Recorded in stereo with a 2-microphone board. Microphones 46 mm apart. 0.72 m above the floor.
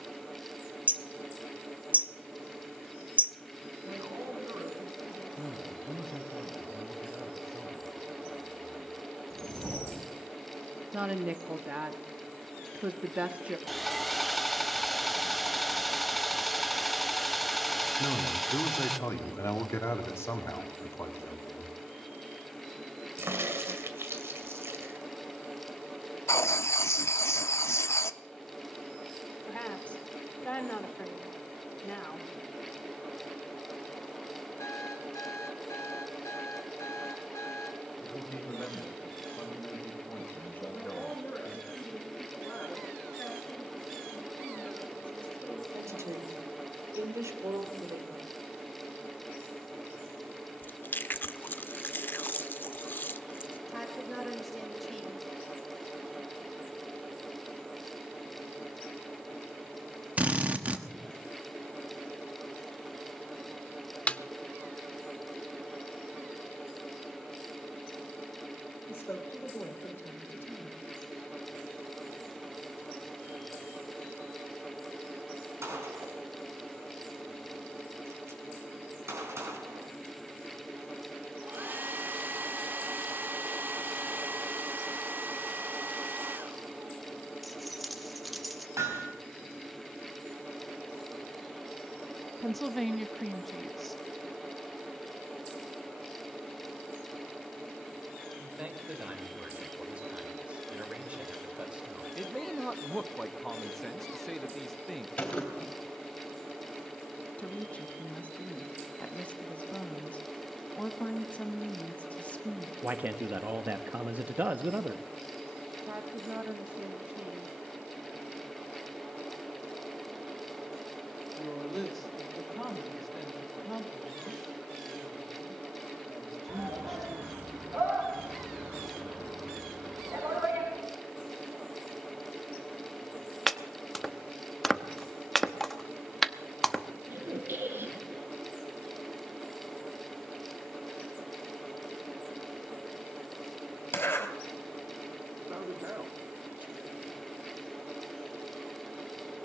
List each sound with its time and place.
0.9 s hammering: 30° right (ahead or behind), 0.6 m
3.8 s a woman speaking: 80° right, 5.5 m
5.4 s a man speaking: 5° right (ahead or behind), 4 m
9.3 s a whoosh: 60° right (ahead or behind), 9.5 m
10.9 s a woman speaking: 30° right (ahead or behind), 0.8 m
13.7 s sawing: centre (ahead or behind), 0.7 m
18.0 s a man speaking: 60° left (ahead or behind), 1.7 m
23.2 s a crack: 55° right (ahead or behind), 1.9 m
26.3 s writing: 65° left (ahead or behind), 0.6 m
29.5 s a woman speaking: 30° left (ahead or behind), 1.8 m
34.6 s an alarm clock: 80° left, 2 m
38.0 s a man speaking: 35° left (ahead or behind), 3.5 m
40.7 s a woman speaking: 20° left (ahead or behind), 9 m
45.7 s a woman speaking: 75° right (ahead or behind), 2.5 m
50.6 s chewing: 40° left (ahead or behind), 0.5 m
53.7 s a woman speaking: 5° left (ahead or behind), 3.5 m
60.2 s a drill: 30° right (ahead or behind), 1.2 m
64.1 s a snare drum: 25° left (ahead or behind), 0.6 m
68.9 s a woman speaking: 35° left (ahead or behind), 3 m
75.6 s a gunshot: 65° right (ahead or behind), 3.5 m
81.5 s a hair dryer: 40° right (ahead or behind), 0.9 m
87.4 s keys jangling: centre (ahead or behind), 1.6 m
88.8 s hammering: 80° right, 4.5 m
92.4 s a woman speaking: 5° left (ahead or behind), 0.6 m
98.4 s a man speaking: 25° right (ahead or behind), 3 m
102.2 s a man speaking: 5° left (ahead or behind), 0.6 m
105.2 s a gunshot: 20° left (ahead or behind), 4 m
107.4 s a woman speaking: 30° left (ahead or behind), 1.1 m
112.8 s a man speaking: 35° right (ahead or behind), 0.6 m
115.8 s a woman speaking: 35° right (ahead or behind), 0.9 m
121.3 s a woman speaking: 5° left (ahead or behind), 1.8 m
126.5 s a shout: 50° right (ahead or behind), 7.5 m
133.5 s chopping: 5° left (ahead or behind), 0.9 m
137.1 s a squeak: 50° right (ahead or behind), 1.8 m
143.9 s a zipper: 55° left (ahead or behind), 3 m
145.4 s a man speaking: 35° right (ahead or behind), 1.7 m